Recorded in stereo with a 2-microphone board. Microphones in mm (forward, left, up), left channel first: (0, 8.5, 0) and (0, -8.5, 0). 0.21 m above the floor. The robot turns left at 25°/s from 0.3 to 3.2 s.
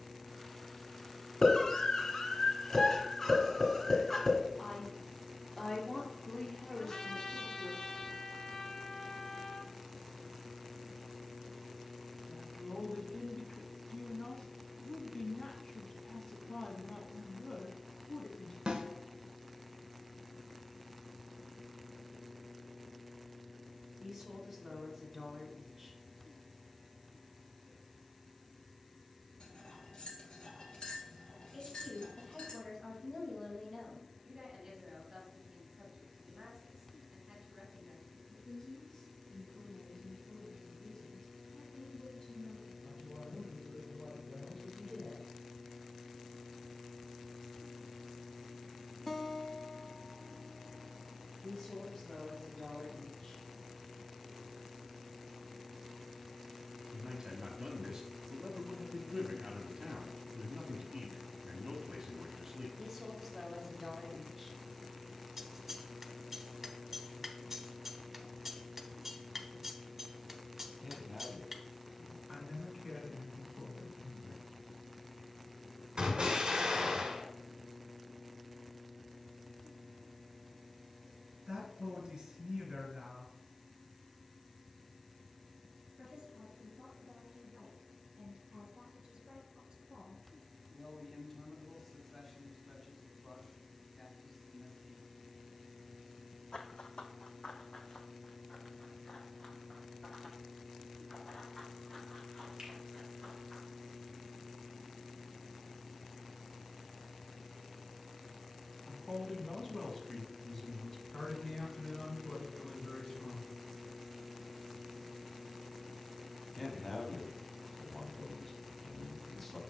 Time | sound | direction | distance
1.4 | a scream | 40° left (ahead or behind) | 2 m
4.6 | a woman speaking | 25° left (ahead or behind) | 1.5 m
6.8 | a trumpet | 40° left (ahead or behind) | 0.8 m
12.3 | a woman speaking | 50° left (ahead or behind) | 2.0 m
18.7 | a snare drum | 60° right (ahead or behind) | 1.0 m
24.0 | a woman speaking | 10° right (ahead or behind) | 1.2 m
29.4 | cutlery clinking | 65° left (ahead or behind) | 1.8 m
31.5 | a woman speaking | 15° left (ahead or behind) | 2.5 m
34.2 | a woman speaking | 15° right (ahead or behind) | 1.4 m
38.5 | a woman speaking | 35° left (ahead or behind) | 1.8 m
42.8 | a woman speaking | 10° left (ahead or behind) | 3 m
49.1 | a guitar | 15° left (ahead or behind) | 0.7 m
51.4 | a woman speaking | 20° left (ahead or behind) | 3 m
56.9 | a man speaking | 25° right (ahead or behind) | 1.1 m
62.8 | a woman speaking | 10° right (ahead or behind) | 1.3 m
65.4 | scissors | 10° right (ahead or behind) | 0.9 m
70.8 | a man speaking | centre (ahead or behind) | 1.4 m
72.3 | a man speaking | centre (ahead or behind) | 2 m
76.0 | an explosion | 50° right (ahead or behind) | 1.2 m
81.5 | a man speaking | 50° right (ahead or behind) | 3.5 m
86.0 | a woman speaking | 55° right (ahead or behind) | 2.5 m
90.7 | a man speaking | 15° left (ahead or behind) | 1.6 m
96.5 | running footsteps | 55° left (ahead or behind) | 0.7 m
102.6 | a finger snap | 35° right (ahead or behind) | 2.5 m
108.9 | a man speaking | 25° left (ahead or behind) | 1.6 m
111.1 | a man speaking | 40° left (ahead or behind) | 2.0 m
116.5 | a man speaking | 20° left (ahead or behind) | 1.2 m